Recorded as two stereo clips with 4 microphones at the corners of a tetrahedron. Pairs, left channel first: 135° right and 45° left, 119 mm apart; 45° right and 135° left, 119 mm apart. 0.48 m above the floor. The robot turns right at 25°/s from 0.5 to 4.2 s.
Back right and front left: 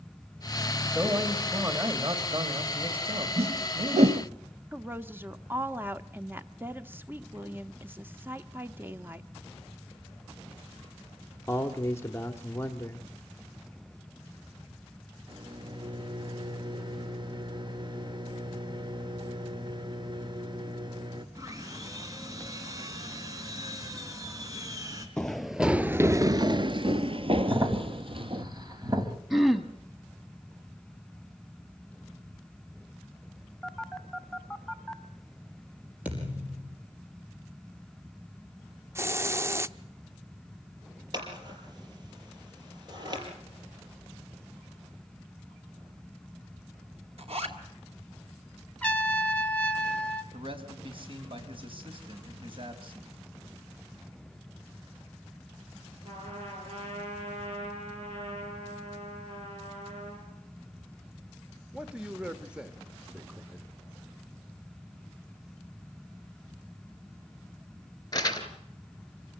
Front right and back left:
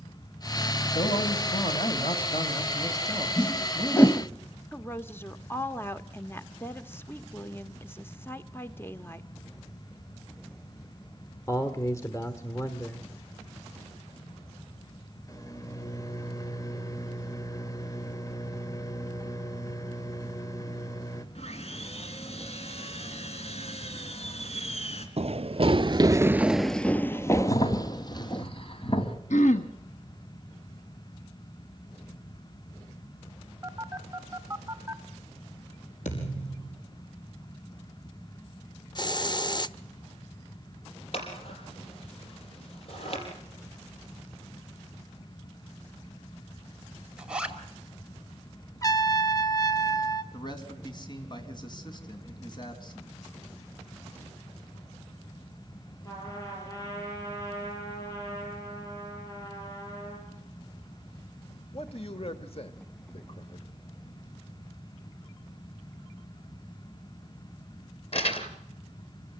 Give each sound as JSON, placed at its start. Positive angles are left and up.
{"t": 0.9, "sound": "a man speaking", "azimuth_deg": -35, "distance_m": 2.5}
{"t": 3.4, "sound": "a whoosh", "azimuth_deg": 10, "distance_m": 0.7}
{"t": 4.7, "sound": "a woman speaking", "azimuth_deg": -5, "distance_m": 0.8}
{"t": 11.5, "sound": "a man speaking", "azimuth_deg": -80, "distance_m": 1.1}
{"t": 15.3, "sound": "a microwave", "azimuth_deg": 10, "distance_m": 1.5}
{"t": 21.4, "sound": "sawing", "azimuth_deg": -15, "distance_m": 3.0}
{"t": 25.2, "sound": "running footsteps", "azimuth_deg": 140, "distance_m": 0.8}
{"t": 27.4, "sound": "a crack", "azimuth_deg": -10, "distance_m": 2.0}
{"t": 29.3, "sound": "throat clearing", "azimuth_deg": -45, "distance_m": 1.4}
{"t": 33.6, "sound": "a phone buzzing", "azimuth_deg": 145, "distance_m": 1.2}
{"t": 36.0, "sound": "a thud", "azimuth_deg": -30, "distance_m": 5.0}
{"t": 39.0, "sound": "a hiss", "azimuth_deg": -15, "distance_m": 0.6}
{"t": 41.1, "sound": "scissors", "azimuth_deg": -10, "distance_m": 5.0}
{"t": 47.2, "sound": "a zipper", "azimuth_deg": 55, "distance_m": 2.5}
{"t": 48.8, "sound": "a trumpet", "azimuth_deg": -65, "distance_m": 1.2}
{"t": 50.3, "sound": "a man speaking", "azimuth_deg": 5, "distance_m": 3.5}
{"t": 56.0, "sound": "a trumpet", "azimuth_deg": 15, "distance_m": 9.5}
{"t": 61.7, "sound": "a man speaking", "azimuth_deg": -35, "distance_m": 1.1}
{"t": 68.1, "sound": "crumpling", "azimuth_deg": -80, "distance_m": 2.5}